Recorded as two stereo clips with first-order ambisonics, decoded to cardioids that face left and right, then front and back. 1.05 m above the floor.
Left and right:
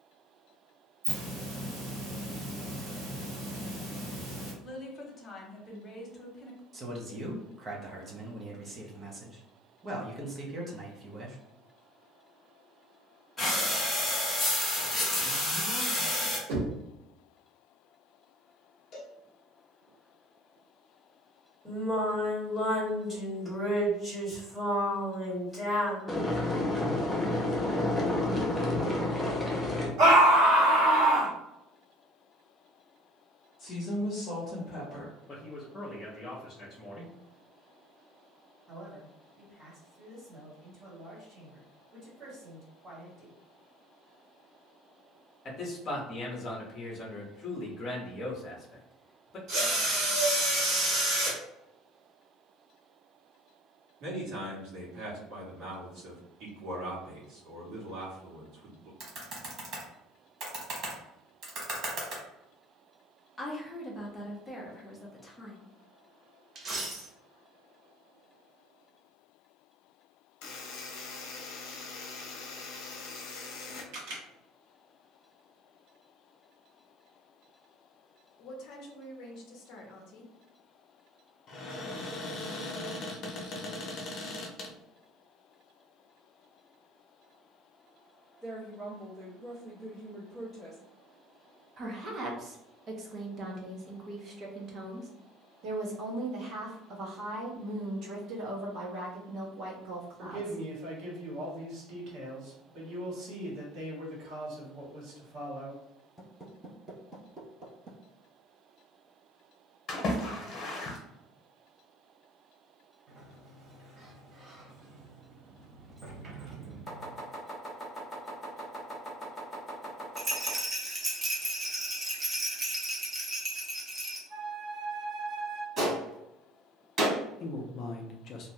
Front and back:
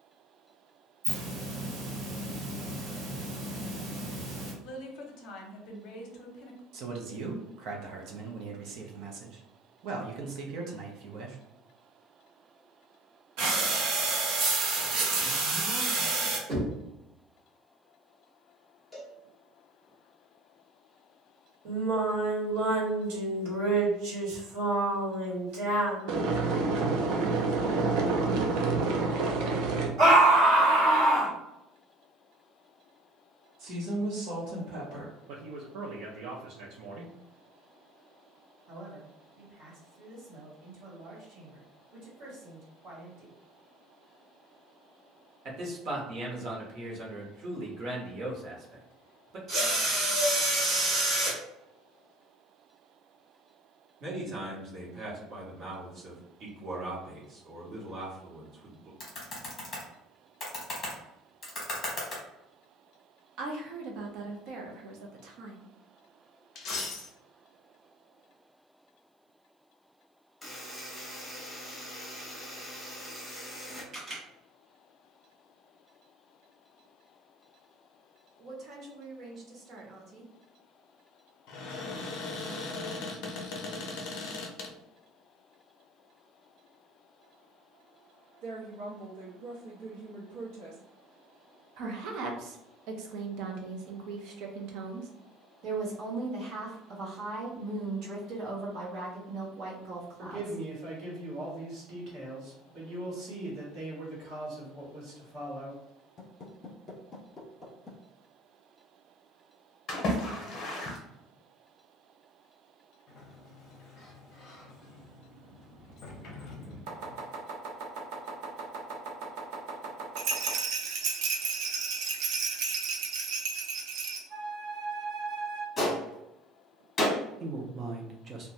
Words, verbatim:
Lily for the time had been raised to a pinnacle. So it is you? Cried the herdsman when he had received the message. Well, you can sleep here tonight if you wish. My London Bridge is falling down. Ah! Seasoned with salt and pepper. But he was early at the office next morning. However, he passed through the smoke into a large chamber, which at first seemed quite empty. At this spot, the Amazon appears under a truly grandiose aspect. But many times they passed by the mouths of iguarapes, or little affluents with books. I heard about that affair of hers at the time. What time should we arrange to start, Auntie? There he rumbled a roughly good-humored protest. Perhaps, exclaimed Dantes in grief-stricken tones, there was only the half of a high moon drifted over by ragged milk-white gulf clouds. Forgive me if I give you all these details, but you will see that they were the cause of what was to follow. You won't mind just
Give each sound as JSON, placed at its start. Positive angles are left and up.
{"t": 1.0, "sound": "a hiss", "azimuth_deg": -140, "distance_m": 1.8}
{"t": 4.6, "sound": "a woman speaking", "azimuth_deg": 25, "distance_m": 0.7}
{"t": 6.7, "sound": "a man speaking", "azimuth_deg": -155, "distance_m": 0.7}
{"t": 13.4, "sound": "breathing", "azimuth_deg": 170, "distance_m": 1.1}
{"t": 16.5, "sound": "knocking", "azimuth_deg": -110, "distance_m": 1.3}
{"t": 18.9, "sound": "a cowbell", "azimuth_deg": 80, "distance_m": 0.7}
{"t": 21.6, "sound": "singing", "azimuth_deg": 180, "distance_m": 1.1}
{"t": 26.1, "sound": "boiling", "azimuth_deg": 175, "distance_m": 0.5}
{"t": 30.0, "sound": "a scream", "azimuth_deg": -130, "distance_m": 1.4}
{"t": 33.6, "sound": "a woman speaking", "azimuth_deg": 140, "distance_m": 1.0}
{"t": 35.3, "sound": "a man speaking", "azimuth_deg": 165, "distance_m": 0.6}
{"t": 38.7, "sound": "a man speaking", "azimuth_deg": -140, "distance_m": 1.8}
{"t": 45.5, "sound": "a man speaking", "azimuth_deg": 145, "distance_m": 0.9}
{"t": 49.5, "sound": "a drill", "azimuth_deg": -125, "distance_m": 1.3}
{"t": 54.0, "sound": "a man speaking", "azimuth_deg": -130, "distance_m": 1.3}
{"t": 59.0, "sound": "typing on a keyboard", "azimuth_deg": -55, "distance_m": 0.9}
{"t": 63.4, "sound": "a woman speaking", "azimuth_deg": 170, "distance_m": 0.7}
{"t": 66.5, "sound": "a dropped coin", "azimuth_deg": -35, "distance_m": 0.5}
{"t": 70.4, "sound": "a buzzer", "azimuth_deg": 85, "distance_m": 0.7}
{"t": 73.9, "sound": "a camera shutter", "azimuth_deg": -115, "distance_m": 0.8}
{"t": 78.4, "sound": "a woman speaking", "azimuth_deg": 120, "distance_m": 0.7}
{"t": 81.5, "sound": "a cupboard door", "azimuth_deg": 35, "distance_m": 0.5}
{"t": 88.4, "sound": "a woman speaking", "azimuth_deg": -170, "distance_m": 0.8}
{"t": 91.8, "sound": "a woman speaking", "azimuth_deg": -150, "distance_m": 0.7}
{"t": 95.6, "sound": "a woman speaking", "azimuth_deg": -135, "distance_m": 1.1}
{"t": 100.2, "sound": "a man speaking", "azimuth_deg": -130, "distance_m": 1.4}
{"t": 106.2, "sound": "footsteps", "azimuth_deg": 10, "distance_m": 1.1}
{"t": 109.9, "sound": "a splash", "azimuth_deg": 45, "distance_m": 0.8}
{"t": 113.1, "sound": "a sliding door", "azimuth_deg": -30, "distance_m": 0.7}
{"t": 116.9, "sound": "chopping", "azimuth_deg": 170, "distance_m": 1.0}
{"t": 120.2, "sound": "a rattle", "azimuth_deg": -160, "distance_m": 0.5}
{"t": 124.3, "sound": "a flute", "azimuth_deg": -115, "distance_m": 0.8}
{"t": 125.8, "sound": "a gunshot", "azimuth_deg": -50, "distance_m": 1.0}
{"t": 127.4, "sound": "a man speaking", "azimuth_deg": 125, "distance_m": 0.5}